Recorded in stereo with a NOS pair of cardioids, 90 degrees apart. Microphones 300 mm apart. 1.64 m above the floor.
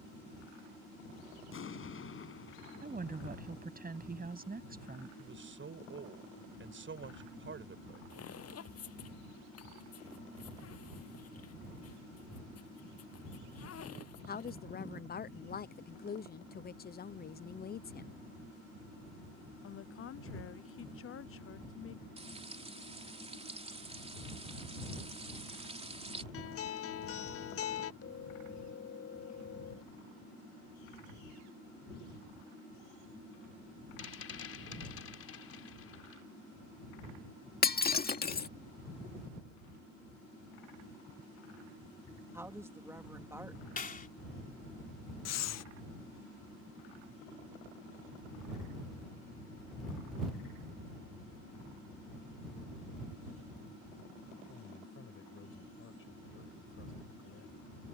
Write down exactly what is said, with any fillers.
I wonder what he'll pretend he has next from it. He was so old, and so much part of it broke. How does the Reverend Barton like the conclusion to which his own reasoning leads him? On the contrary, he charged her to make... How does the Reverend Barton...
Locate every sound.
1.5 s an explosion: 45° left
2.8 s a woman speaking: 30° right
5.2 s a man speaking: 40° right
8.1 s footsteps: 55° left
14.3 s a woman speaking: 30° left
19.6 s a woman speaking: 45° left
22.2 s frying: 20° right
26.3 s a guitar: 50° left
28.0 s a phone ringing: 55° left
34.0 s a rattle: 50° left
37.6 s breaking glass: 30° left
42.3 s a woman speaking: 10° right
43.8 s a clap: 30° left
45.2 s breathing: 60° left
54.5 s a man speaking: 45° left